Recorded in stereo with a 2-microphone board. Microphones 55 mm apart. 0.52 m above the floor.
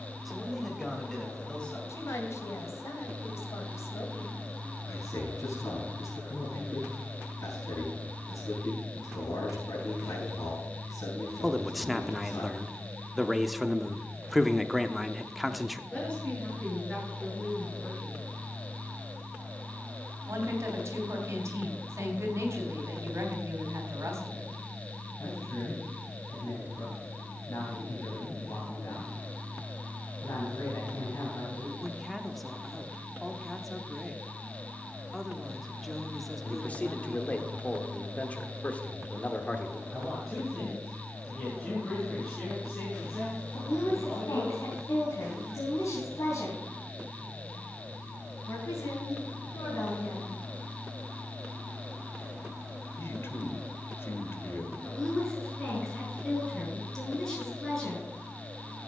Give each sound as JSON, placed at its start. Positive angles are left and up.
{"t": 0.2, "sound": "a man speaking", "side_deg": 0, "distance_m": 2.0}
{"t": 1.9, "sound": "a woman speaking", "side_deg": 60, "distance_m": 2.5}
{"t": 4.9, "sound": "a man speaking", "side_deg": 70, "distance_m": 5.5}
{"t": 11.4, "sound": "a man speaking", "side_deg": 0, "distance_m": 0.7}
{"t": 15.9, "sound": "a woman speaking", "side_deg": 20, "distance_m": 7.0}
{"t": 20.3, "sound": "a woman speaking", "side_deg": -60, "distance_m": 3.0}
{"t": 25.2, "sound": "a man speaking", "side_deg": 65, "distance_m": 3.5}
{"t": 31.8, "sound": "a woman speaking", "side_deg": 5, "distance_m": 1.2}
{"t": 36.4, "sound": "a man speaking", "side_deg": 30, "distance_m": 1.4}
{"t": 39.9, "sound": "a man speaking", "side_deg": 5, "distance_m": 6.0}
{"t": 43.5, "sound": "a woman speaking", "side_deg": 70, "distance_m": 3.5}
{"t": 48.5, "sound": "a woman speaking", "side_deg": 65, "distance_m": 5.5}
{"t": 53.0, "sound": "a man speaking", "side_deg": 45, "distance_m": 1.5}
{"t": 54.8, "sound": "a woman speaking", "side_deg": 10, "distance_m": 6.5}